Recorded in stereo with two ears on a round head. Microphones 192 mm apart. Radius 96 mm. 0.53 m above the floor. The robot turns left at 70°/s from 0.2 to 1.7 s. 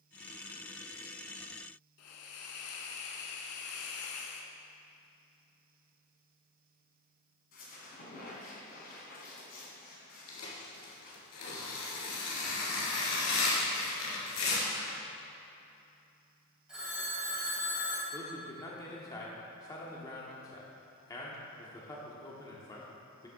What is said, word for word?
Those who could not get inside sat on the ground outside, and, as the hut was open in front, we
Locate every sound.
2.0 s a hiss: 75° left (ahead or behind), 1.1 m
7.5 s a squeak: 45° left (ahead or behind), 2.5 m
10.3 s tearing paper: 85° left, 2 m
16.7 s a phone ringing: 5° right (ahead or behind), 2.5 m
18.1 s a man speaking: 15° left (ahead or behind), 1.1 m